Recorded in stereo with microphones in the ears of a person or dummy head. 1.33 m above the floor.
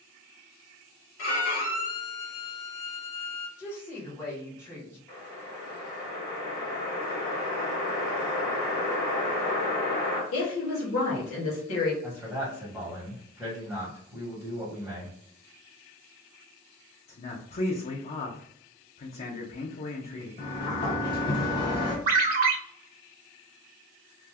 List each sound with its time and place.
1.2 s a violin: 45° left (ahead or behind), 1.4 m
3.6 s a woman speaking: 15° left (ahead or behind), 1.1 m
5.1 s a whoosh: 25° left (ahead or behind), 1.7 m
10.3 s a woman speaking: 70° left (ahead or behind), 1.1 m
12.0 s a man speaking: 10° right (ahead or behind), 1.3 m
17.1 s a man speaking: 35° left (ahead or behind), 0.5 m
20.4 s a sliding door: 30° left (ahead or behind), 0.6 m
22.1 s a ringtone: 55° right (ahead or behind), 0.8 m